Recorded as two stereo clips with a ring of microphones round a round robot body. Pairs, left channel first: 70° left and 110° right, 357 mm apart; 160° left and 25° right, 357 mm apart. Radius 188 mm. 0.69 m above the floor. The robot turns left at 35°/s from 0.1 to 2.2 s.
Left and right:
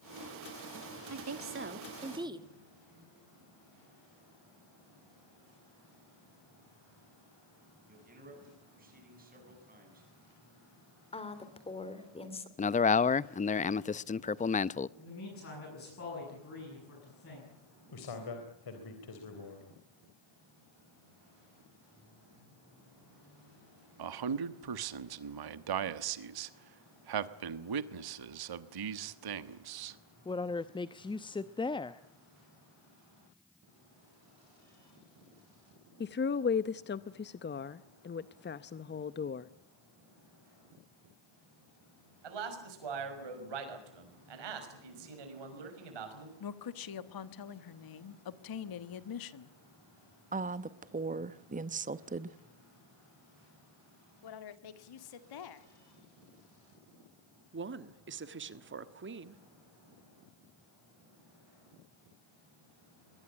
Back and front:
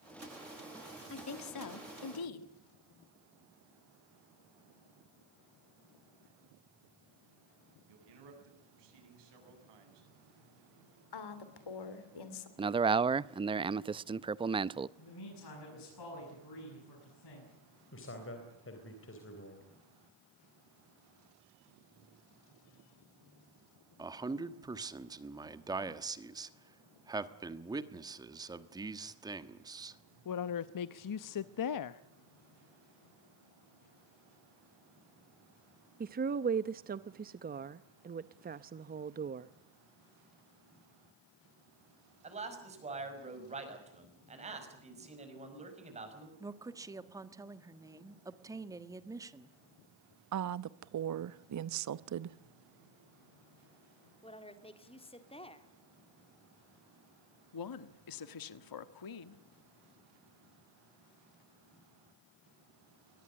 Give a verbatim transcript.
I think so, indeed. You interrupted the proceedings several times. Ah, the poor, the insult. Another hour, and their amethyst and purple mantle. In the meantime, it was folly to grieve or to think. Usanga had reaped his reward. A hundred persons in my diocese have been witnesses of these things. What on earth makes you sit there? He threw away the stump of his cigar and went to fasten the hall door. At last the squire rode right up to him and asked if he had seen anyone lurking about him. Nor could she, upon telling her name, obtain any admission. Ah, the poor, the insulted. What on earth makes you sit there? One is sufficient for a queen.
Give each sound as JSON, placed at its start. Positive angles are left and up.
{"t": 1.1, "sound": "a woman speaking", "azimuth_deg": -150, "distance_m": 2.0}
{"t": 7.9, "sound": "a man speaking", "azimuth_deg": -45, "distance_m": 8.0}
{"t": 11.1, "sound": "a woman speaking", "azimuth_deg": 140, "distance_m": 3.0}
{"t": 12.6, "sound": "a man speaking", "azimuth_deg": 35, "distance_m": 0.5}
{"t": 15.0, "sound": "a man speaking", "azimuth_deg": 125, "distance_m": 9.5}
{"t": 17.9, "sound": "a man speaking", "azimuth_deg": 100, "distance_m": 3.5}
{"t": 24.0, "sound": "a man speaking", "azimuth_deg": -100, "distance_m": 1.3}
{"t": 30.2, "sound": "a woman speaking", "azimuth_deg": 145, "distance_m": 0.7}
{"t": 36.0, "sound": "a woman speaking", "azimuth_deg": 25, "distance_m": 0.7}
{"t": 42.2, "sound": "a man speaking", "azimuth_deg": -95, "distance_m": 5.5}
{"t": 46.4, "sound": "a woman speaking", "azimuth_deg": 60, "distance_m": 1.5}
{"t": 50.3, "sound": "a woman speaking", "azimuth_deg": -50, "distance_m": 0.8}
{"t": 54.2, "sound": "a woman speaking", "azimuth_deg": 85, "distance_m": 2.0}
{"t": 57.5, "sound": "a woman speaking", "azimuth_deg": -170, "distance_m": 1.2}